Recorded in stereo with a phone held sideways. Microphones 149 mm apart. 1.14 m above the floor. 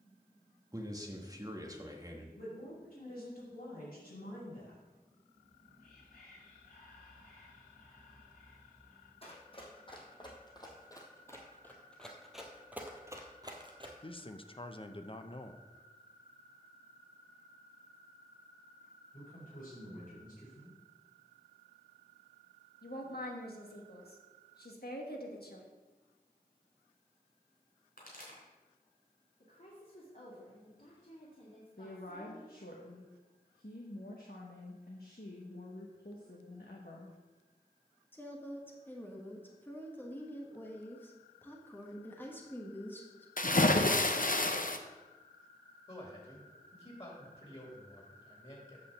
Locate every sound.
0.7 s a man speaking: 25° right (ahead or behind), 1.4 m
2.4 s a woman speaking: 75° left (ahead or behind), 4.5 m
5.3 s whispering: 80° left, 3.5 m
9.2 s running footsteps: 40° left (ahead or behind), 2.5 m; by 13.9 s 35° right (ahead or behind), 1.5 m
14.0 s a man speaking: 35° left (ahead or behind), 0.6 m
19.1 s a man speaking: 65° left (ahead or behind), 4.5 m
22.8 s a woman speaking: 85° left, 1.4 m
28.0 s a pop: 70° left (ahead or behind), 3.5 m
29.4 s a woman speaking: 60° left (ahead or behind), 2 m
31.8 s a woman speaking: 75° left (ahead or behind), 1.2 m
38.1 s a woman speaking: 15° left (ahead or behind), 1.3 m
43.4 s a splash: 60° left (ahead or behind), 0.6 m
45.9 s a man speaking: 35° left (ahead or behind), 2.5 m